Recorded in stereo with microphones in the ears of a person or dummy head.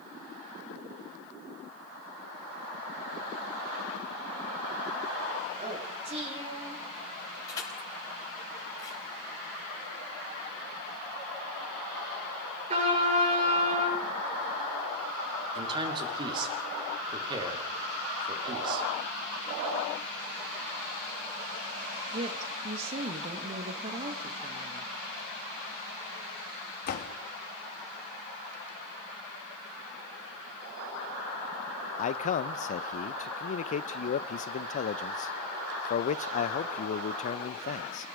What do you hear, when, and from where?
5.6 s a woman speaking: 40° right (ahead or behind), 6 m
7.5 s crushing: 15° left (ahead or behind), 7.5 m
12.7 s a trumpet: 40° right (ahead or behind), 7.5 m
15.6 s a man speaking: 30° right (ahead or behind), 3.5 m
22.1 s a woman speaking: 40° right (ahead or behind), 1.4 m
26.9 s a door slam: 60° left (ahead or behind), 1.5 m
32.0 s a man speaking: 45° left (ahead or behind), 0.7 m